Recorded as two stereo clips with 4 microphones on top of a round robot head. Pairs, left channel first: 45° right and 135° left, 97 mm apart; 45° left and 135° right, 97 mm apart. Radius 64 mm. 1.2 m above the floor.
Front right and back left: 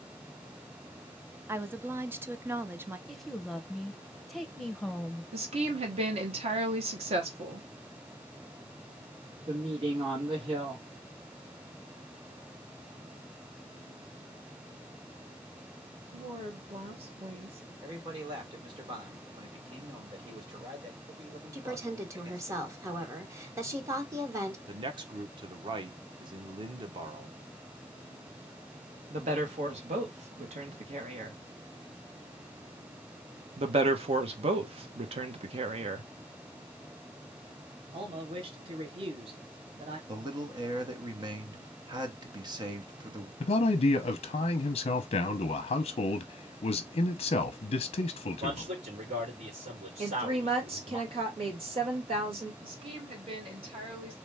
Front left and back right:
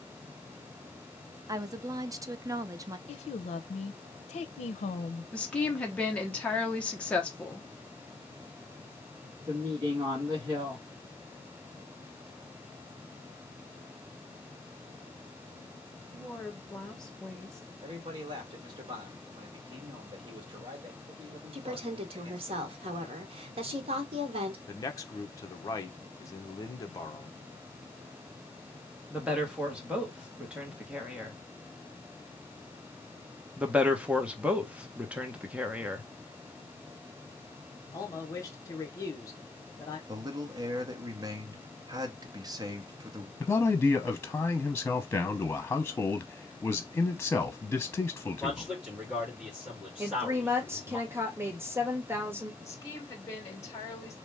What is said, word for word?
I was obliged to acknowledge my... If you love me, take me home. The scheme had been entirely successful. The meeting on the hill. Lord Blancs, please. Everybody laughed at Mister Bonham when it became known that he was to ride that quickly living. She pretended to herself, however, that she thought the event... The next group to the right is in Lindaborough. The better for us both, returned the carrier. The better for us both, returned the carrier. Alma wished to refuse, but I... The little air that remained had to be saved for the... That idea of tying himself down to a household was in itself distasteful to him. Schlichten regarded the assemblage in three months, Kennicott made seven thousand... The scheme had been entirely...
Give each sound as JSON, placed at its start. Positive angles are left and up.
{"t": 1.5, "sound": "a woman speaking", "azimuth_deg": -170, "distance_m": 0.6}
{"t": 3.1, "sound": "a woman speaking", "azimuth_deg": 45, "distance_m": 0.6}
{"t": 5.3, "sound": "a woman speaking", "azimuth_deg": 120, "distance_m": 1.0}
{"t": 9.5, "sound": "a woman speaking", "azimuth_deg": 175, "distance_m": 1.5}
{"t": 16.1, "sound": "a woman speaking", "azimuth_deg": 125, "distance_m": 1.6}
{"t": 17.8, "sound": "a man speaking", "azimuth_deg": 180, "distance_m": 1.9}
{"t": 21.5, "sound": "a woman speaking", "azimuth_deg": -165, "distance_m": 1.2}
{"t": 24.7, "sound": "a man speaking", "azimuth_deg": 100, "distance_m": 0.9}
{"t": 29.1, "sound": "a woman speaking", "azimuth_deg": 145, "distance_m": 1.5}
{"t": 33.6, "sound": "a woman speaking", "azimuth_deg": 145, "distance_m": 1.1}
{"t": 37.9, "sound": "a man speaking", "azimuth_deg": 100, "distance_m": 1.1}
{"t": 40.1, "sound": "a man speaking", "azimuth_deg": 175, "distance_m": 1.1}
{"t": 43.4, "sound": "a man speaking", "azimuth_deg": -30, "distance_m": 0.6}
{"t": 48.4, "sound": "a man speaking", "azimuth_deg": 135, "distance_m": 2.5}
{"t": 50.0, "sound": "a woman speaking", "azimuth_deg": 155, "distance_m": 2.0}
{"t": 52.6, "sound": "a woman speaking", "azimuth_deg": 105, "distance_m": 2.0}